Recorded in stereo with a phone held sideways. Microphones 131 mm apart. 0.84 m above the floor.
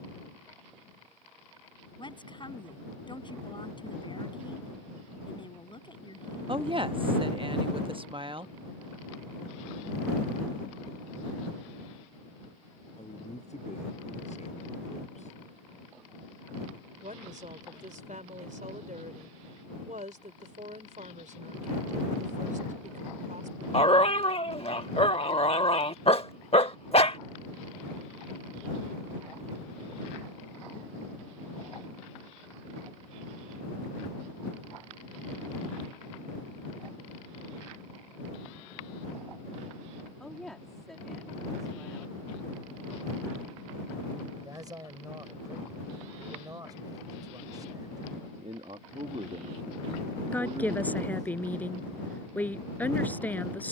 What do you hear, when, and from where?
2.0 s a woman speaking: 40° left (ahead or behind)
6.5 s a woman speaking: 40° right (ahead or behind)
13.0 s a man speaking: 60° left (ahead or behind)
17.0 s a woman speaking: 80° right
23.7 s a dog barking: 50° left (ahead or behind)
40.2 s a woman speaking: 5° left (ahead or behind)
44.4 s a man speaking: 30° right (ahead or behind)
48.4 s a man speaking: 60° right (ahead or behind)
50.3 s a woman speaking: 15° left (ahead or behind)